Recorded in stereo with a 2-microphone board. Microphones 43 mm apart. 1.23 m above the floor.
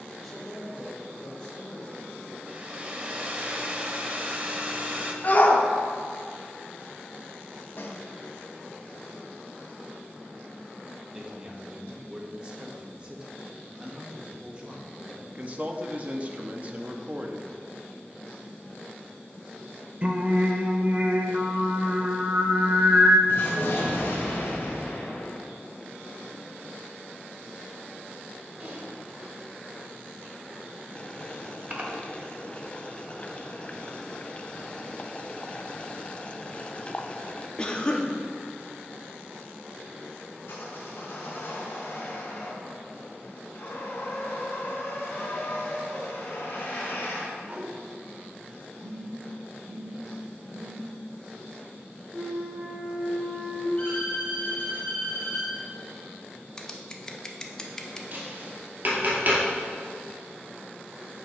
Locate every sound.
0.2 s a man speaking: 5° right (ahead or behind), 1.8 m; by 2.4 s 20° left (ahead or behind), 3 m
2.5 s a hair dryer: 30° right (ahead or behind), 0.7 m
5.2 s a shout: 40° left (ahead or behind), 0.9 m
7.8 s a snare drum: 55° left (ahead or behind), 1.0 m
11.1 s a man speaking: 20° right (ahead or behind), 1.0 m
15.3 s a man speaking: 35° right (ahead or behind), 0.6 m
20.0 s singing: 40° right (ahead or behind), 0.6 m
23.3 s an explosion: 50° left (ahead or behind), 1.7 m
28.6 s typing on a keyboard: 40° right (ahead or behind), 1.2 m
30.9 s boiling: 30° left (ahead or behind), 0.5 m
37.6 s a cough: 20° left (ahead or behind), 0.8 m
40.5 s sawing: 55° left (ahead or behind), 1.6 m
47.4 s a whoosh: 45° right (ahead or behind), 1.4 m
48.8 s a phone buzzing: 75° right (ahead or behind), 0.8 m
52.1 s a flute: 50° right (ahead or behind), 1.9 m
53.8 s a violin: 35° left (ahead or behind), 2.5 m
56.6 s scissors: 15° left (ahead or behind), 0.6 m
58.1 s tapping: 50° right (ahead or behind), 2.5 m